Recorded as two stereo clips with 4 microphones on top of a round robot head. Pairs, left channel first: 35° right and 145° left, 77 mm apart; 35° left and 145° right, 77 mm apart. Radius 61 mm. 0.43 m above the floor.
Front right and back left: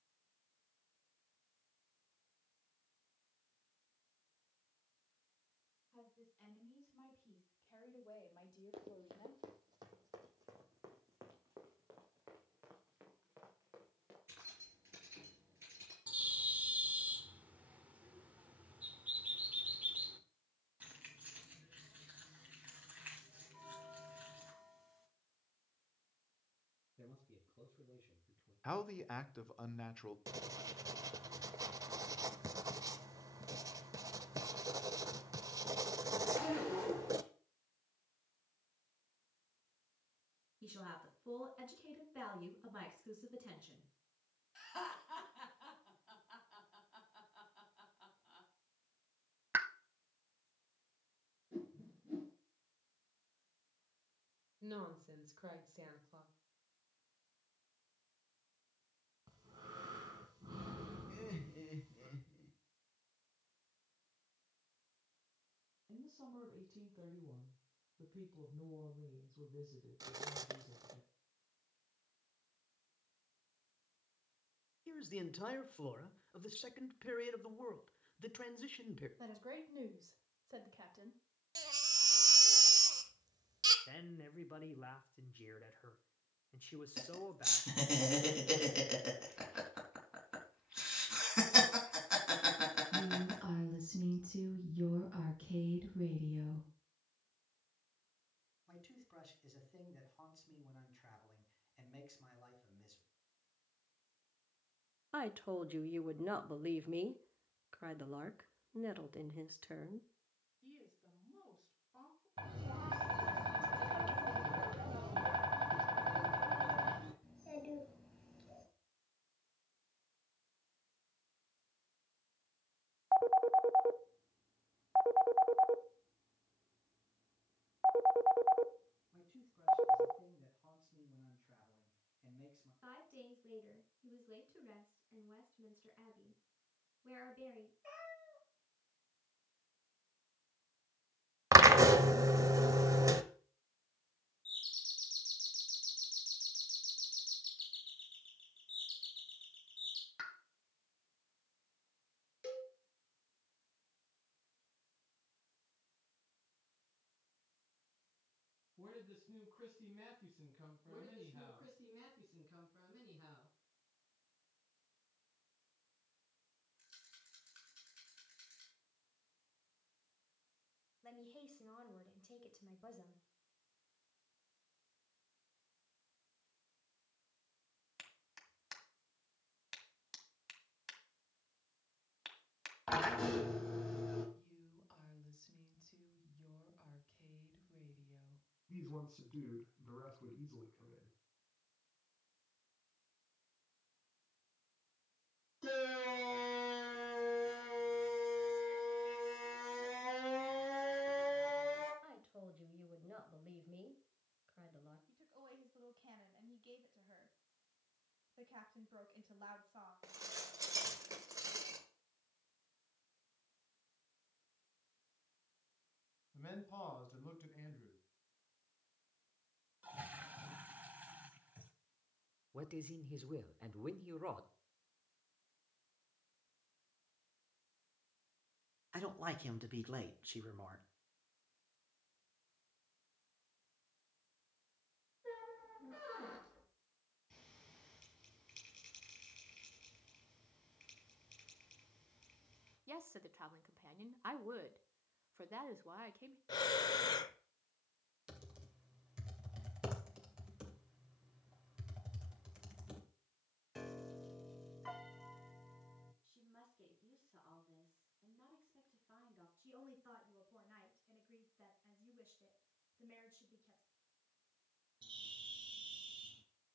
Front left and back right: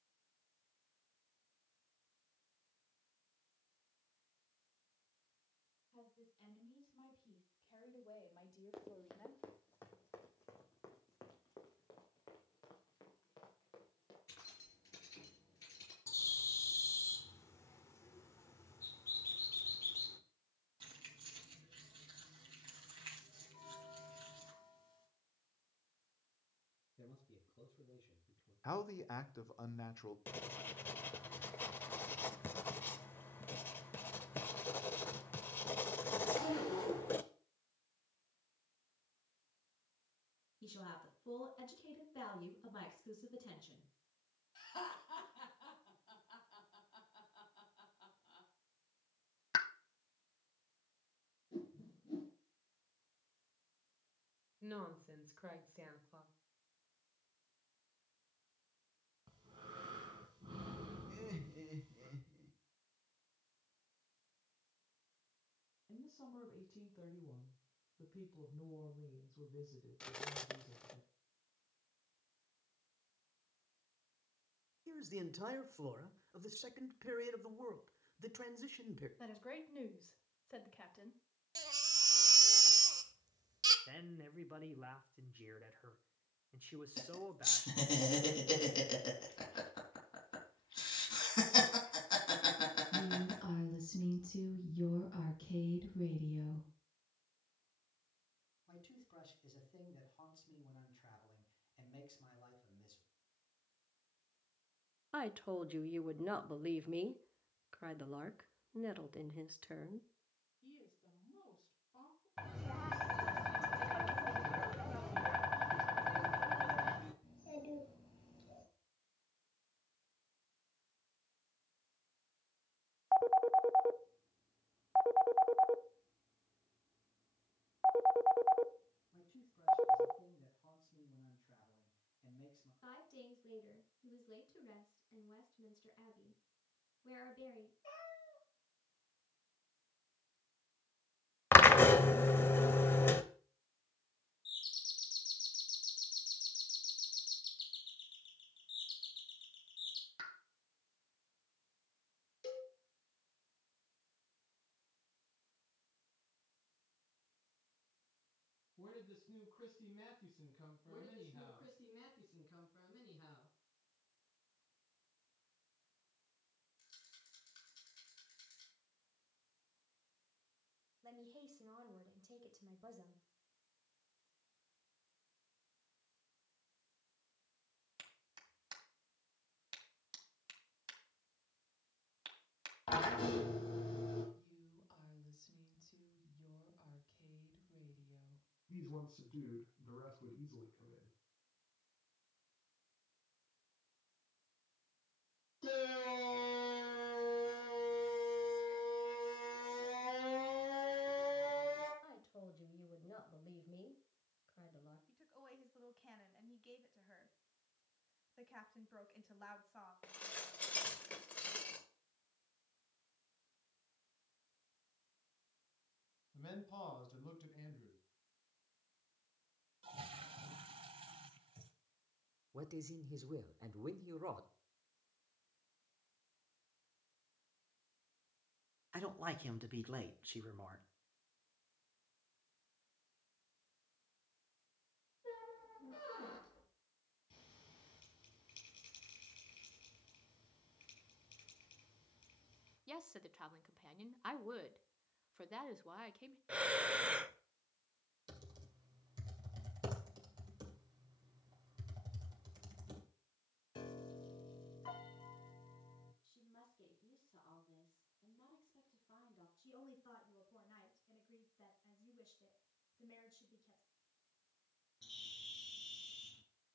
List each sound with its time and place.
5.9 s a woman speaking: 50° left, 4.5 m; by 9.4 s 50° right, 1.5 m
8.7 s running footsteps: 130° left, 1.0 m; by 14.2 s 80° left, 4 m
14.3 s keys jangling: 85° left, 5 m
16.1 s a bird: 80° left, 1.2 m
20.8 s keys jangling: 145° right, 2.5 m
23.5 s a bell: 60° left, 3 m
27.0 s a man speaking: 80° left, 7 m
28.6 s a man speaking: 40° left, 1.0 m
30.3 s writing: 100° left, 0.7 m
36.2 s a zipper: 85° left, 6 m
40.6 s a woman speaking: 70° left, 6 m
44.5 s laughter: 60° left, 5 m
49.5 s a pop: 75° left, 0.5 m
51.5 s a whoosh: 70° left, 6.5 m
54.6 s a woman speaking: 150° left, 2.5 m
59.3 s breathing: 175° right, 2.5 m
61.1 s laughter: 110° right, 1.5 m
65.9 s a woman speaking: 90° left, 3 m
70.0 s cutlery clinking: 110° left, 0.6 m
74.9 s a man speaking: 105° right, 1.4 m
79.2 s a woman speaking: 110° left, 2 m
81.5 s a baby crying: straight behind, 0.9 m
83.9 s a man speaking: 90° right, 1.1 m
87.0 s laughter: 65° left, 4.5 m
92.9 s a woman speaking: 70° left, 5 m
98.7 s a man speaking: 55° left, 4 m
105.1 s a woman speaking: 170° left, 0.9 m
110.6 s a woman speaking: 60° left, 6 m
112.4 s tapping: 130° left, 1.9 m
117.2 s a child speaking: 50° left, 5.5 m
123.1 s a phone ringing: 160° left, 0.5 m
129.1 s a man speaking: 70° left, 4.5 m
132.8 s a woman speaking: 75° left, 5 m
137.8 s a cat meowing: 65° left, 5.5 m
141.5 s a drill: 95° left, 1.0 m
144.4 s a doorbell: 45° left, 4.5 m
150.2 s a pop: 135° right, 2.5 m
152.4 s a cowbell: 70° left, 4.5 m
158.8 s a man speaking: 80° left, 4 m
160.9 s a man speaking: 95° left, 5 m
166.8 s a rattle: 65° left, 5.5 m
171.0 s a woman speaking: 115° right, 2.5 m
178.0 s a clap: 130° right, 2 m
182.9 s a drill: 50° left, 6 m
184.3 s a woman speaking: 40° left, 2.5 m
188.7 s a man speaking: 45° left, 4.5 m
195.6 s a shout: 60° left, 5 m
202.0 s a woman speaking: 70° left, 2.0 m
205.1 s a woman speaking: 125° left, 2.5 m
210.0 s dishes clattering: 105° left, 1.4 m
216.3 s a man speaking: 25° left, 2.5 m
219.8 s a toilet flushing: 145° right, 0.7 m
222.5 s a man speaking: 150° right, 1.3 m
228.9 s a man speaking: 175° left, 1.3 m
235.2 s a squeak: 65° left, 5 m
237.3 s a bell: 50° left, 6 m
242.9 s a woman speaking: 145° left, 1.0 m
246.5 s breathing: 70° right, 0.6 m
248.3 s typing on a keyboard: 140° right, 2.5 m
253.8 s a piano: 55° left, 0.8 m
256.2 s a woman speaking: 65° left, 7 m
259.6 s a woman speaking: 75° left, 6.5 m
265.0 s a bird: 120° left, 1.6 m